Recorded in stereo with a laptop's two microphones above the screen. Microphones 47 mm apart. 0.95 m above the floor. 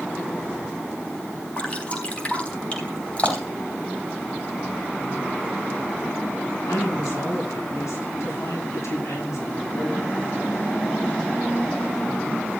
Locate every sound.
1.6 s dripping: 30° left (ahead or behind), 3.5 m
6.6 s a woman speaking: 80° left, 9 m